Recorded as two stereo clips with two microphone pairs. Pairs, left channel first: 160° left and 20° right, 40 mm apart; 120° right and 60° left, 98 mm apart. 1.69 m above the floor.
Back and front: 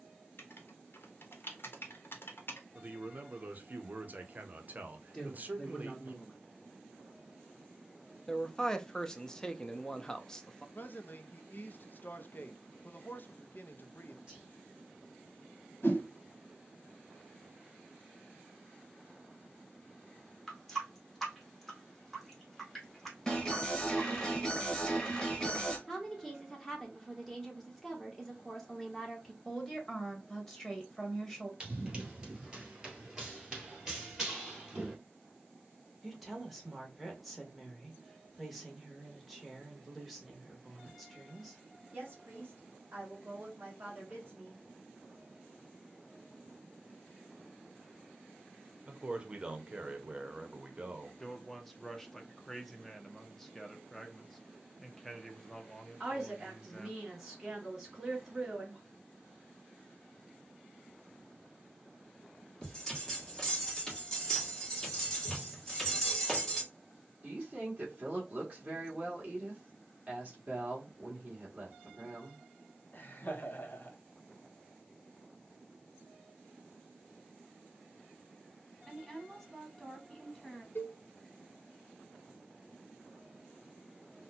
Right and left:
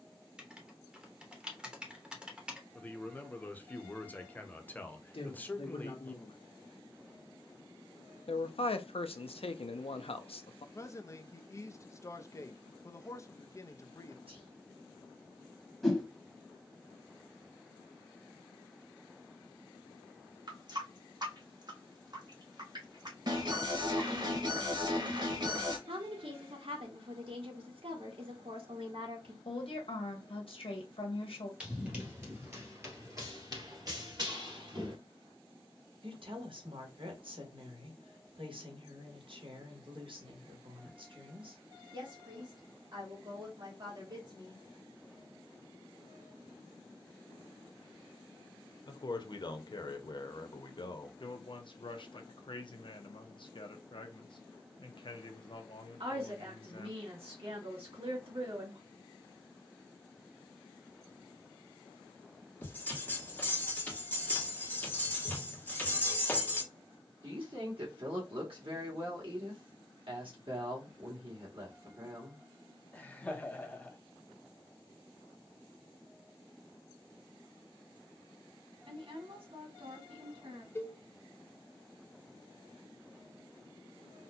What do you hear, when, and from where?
0.4 s writing: 145° left, 0.8 m
2.8 s a man speaking: 55° right, 0.7 m
5.1 s a man speaking: 130° right, 1.2 m
8.3 s a man speaking: 125° right, 0.5 m
10.8 s a man speaking: 170° right, 0.6 m
14.3 s whispering: 50° left, 2.5 m
15.8 s a whoosh: 160° left, 1.2 m
20.5 s a running tap: 75° left, 1.2 m
23.3 s an alarm: 85° left, 1.2 m
25.9 s a woman speaking: 70° left, 1.1 m
29.4 s a woman speaking: 125° right, 1.5 m
31.6 s running footsteps: straight ahead, 1.7 m; by 35.0 s 55° left, 2.5 m
36.0 s a woman speaking: 70° left, 1.2 m
41.9 s a woman speaking: 20° left, 2.0 m
48.9 s a man speaking: 85° right, 0.8 m
51.2 s a man speaking: 115° right, 0.7 m
56.0 s a woman speaking: 60° left, 1.9 m
62.6 s a bell: 145° right, 1.3 m
67.2 s a woman speaking: 35° left, 1.9 m
72.9 s laughter: 175° left, 0.9 m
78.9 s a woman speaking: 70° left, 1.6 m
80.8 s a cowbell: 175° left, 0.7 m